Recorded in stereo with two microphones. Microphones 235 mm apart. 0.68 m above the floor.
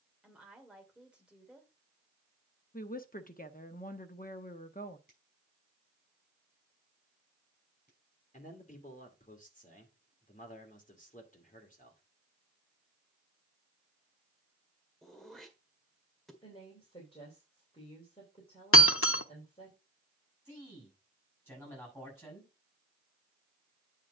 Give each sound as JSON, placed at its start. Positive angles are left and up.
{"t": 0.2, "sound": "a woman speaking", "side_deg": -5, "distance_m": 2.5}
{"t": 2.7, "sound": "a woman speaking", "side_deg": 40, "distance_m": 0.8}
{"t": 5.1, "sound": "a finger snap", "side_deg": 35, "distance_m": 6.5}
{"t": 8.3, "sound": "a man speaking", "side_deg": 35, "distance_m": 2.5}
{"t": 15.0, "sound": "throat clearing", "side_deg": 0, "distance_m": 1.7}
{"t": 16.4, "sound": "a woman speaking", "side_deg": 25, "distance_m": 3.5}
{"t": 18.7, "sound": "breaking glass", "side_deg": 65, "distance_m": 0.7}
{"t": 20.4, "sound": "a man speaking", "side_deg": 10, "distance_m": 5.5}